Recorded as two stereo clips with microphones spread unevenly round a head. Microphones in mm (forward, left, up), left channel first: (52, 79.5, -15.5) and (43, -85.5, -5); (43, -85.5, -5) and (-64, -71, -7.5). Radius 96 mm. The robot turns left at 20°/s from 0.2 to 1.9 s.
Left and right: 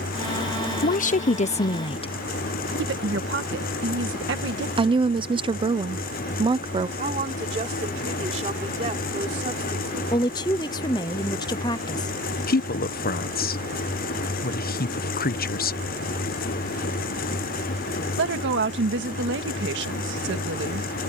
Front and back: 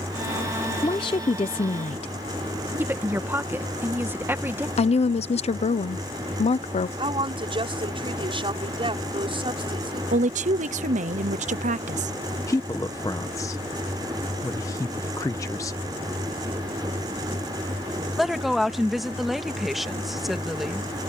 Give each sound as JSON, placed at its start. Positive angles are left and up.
{"t": 0.8, "sound": "a woman speaking", "azimuth_deg": 50}
{"t": 2.8, "sound": "a woman speaking", "azimuth_deg": -115}
{"t": 4.8, "sound": "a woman speaking", "azimuth_deg": -30}
{"t": 7.0, "sound": "a woman speaking", "azimuth_deg": -150}
{"t": 10.1, "sound": "a woman speaking", "azimuth_deg": 160}
{"t": 12.5, "sound": "a woman speaking", "azimuth_deg": 60}
{"t": 18.2, "sound": "a woman speaking", "azimuth_deg": -100}